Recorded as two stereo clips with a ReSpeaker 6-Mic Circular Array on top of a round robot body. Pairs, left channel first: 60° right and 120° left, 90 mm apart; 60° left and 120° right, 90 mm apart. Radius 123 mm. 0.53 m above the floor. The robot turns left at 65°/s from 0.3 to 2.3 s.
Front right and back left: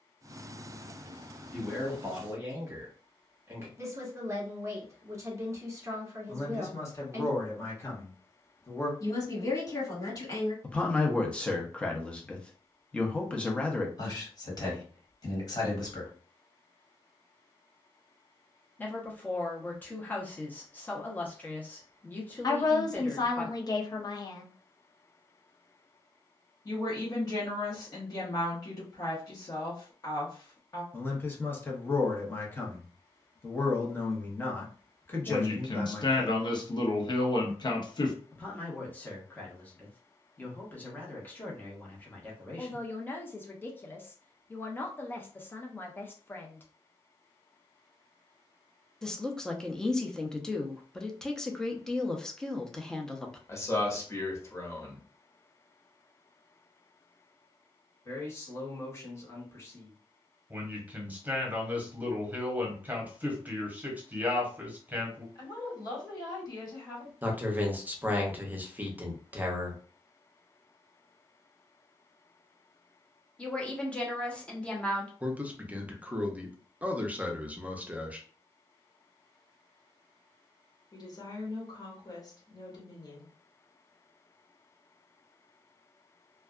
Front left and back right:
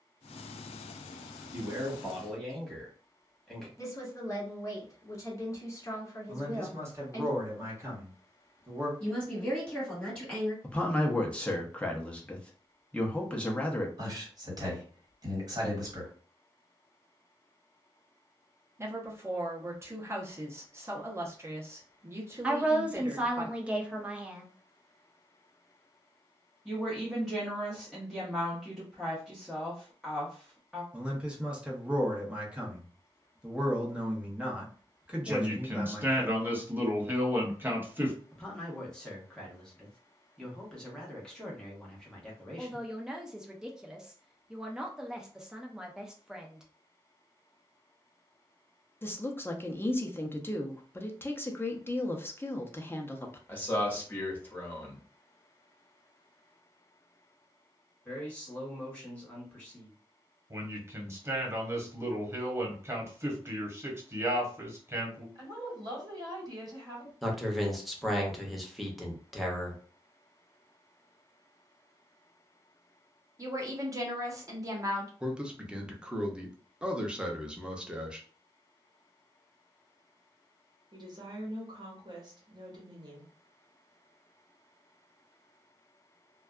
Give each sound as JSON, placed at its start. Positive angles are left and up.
{"t": 1.5, "sound": "a man speaking", "azimuth_deg": -160, "distance_m": 1.1}
{"t": 3.8, "sound": "a woman speaking", "azimuth_deg": 90, "distance_m": 1.3}
{"t": 6.3, "sound": "a man speaking", "azimuth_deg": -90, "distance_m": 1.4}
{"t": 9.0, "sound": "a woman speaking", "azimuth_deg": -20, "distance_m": 1.9}
{"t": 10.6, "sound": "a man speaking", "azimuth_deg": 0, "distance_m": 0.7}
{"t": 14.0, "sound": "a man speaking", "azimuth_deg": -90, "distance_m": 1.7}
{"t": 18.8, "sound": "a woman speaking", "azimuth_deg": -110, "distance_m": 0.9}
{"t": 22.4, "sound": "a woman speaking", "azimuth_deg": -45, "distance_m": 0.8}
{"t": 26.6, "sound": "a woman speaking", "azimuth_deg": -30, "distance_m": 1.0}
{"t": 30.9, "sound": "a man speaking", "azimuth_deg": -60, "distance_m": 1.0}
{"t": 35.3, "sound": "a man speaking", "azimuth_deg": -60, "distance_m": 1.0}
{"t": 38.3, "sound": "a man speaking", "azimuth_deg": -15, "distance_m": 1.3}
{"t": 42.6, "sound": "a man speaking", "azimuth_deg": -45, "distance_m": 0.7}
{"t": 49.0, "sound": "a woman speaking", "azimuth_deg": 20, "distance_m": 0.7}
{"t": 53.5, "sound": "a man speaking", "azimuth_deg": -5, "distance_m": 1.2}
{"t": 58.0, "sound": "a man speaking", "azimuth_deg": -10, "distance_m": 1.8}
{"t": 60.5, "sound": "a man speaking", "azimuth_deg": -170, "distance_m": 1.3}
{"t": 65.3, "sound": "a woman speaking", "azimuth_deg": -90, "distance_m": 1.7}
{"t": 67.2, "sound": "a man speaking", "azimuth_deg": 155, "distance_m": 0.9}
{"t": 73.4, "sound": "a woman speaking", "azimuth_deg": -130, "distance_m": 1.1}
{"t": 75.2, "sound": "a man speaking", "azimuth_deg": 175, "distance_m": 0.8}
{"t": 80.9, "sound": "a woman speaking", "azimuth_deg": -100, "distance_m": 1.2}